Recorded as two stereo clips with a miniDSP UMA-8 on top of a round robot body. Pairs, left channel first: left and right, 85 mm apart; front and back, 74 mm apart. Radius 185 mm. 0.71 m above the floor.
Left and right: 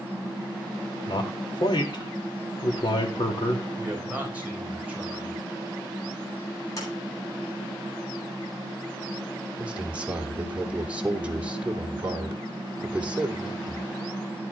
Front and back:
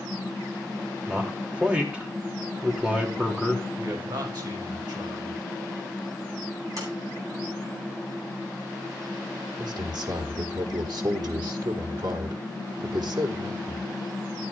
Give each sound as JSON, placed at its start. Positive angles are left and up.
{"t": 1.1, "sound": "a man speaking", "azimuth_deg": 105, "distance_m": 3.5}
{"t": 3.8, "sound": "a man speaking", "azimuth_deg": -160, "distance_m": 6.0}
{"t": 6.8, "sound": "a sliding door", "azimuth_deg": 140, "distance_m": 8.5}
{"t": 9.6, "sound": "a man speaking", "azimuth_deg": -165, "distance_m": 3.5}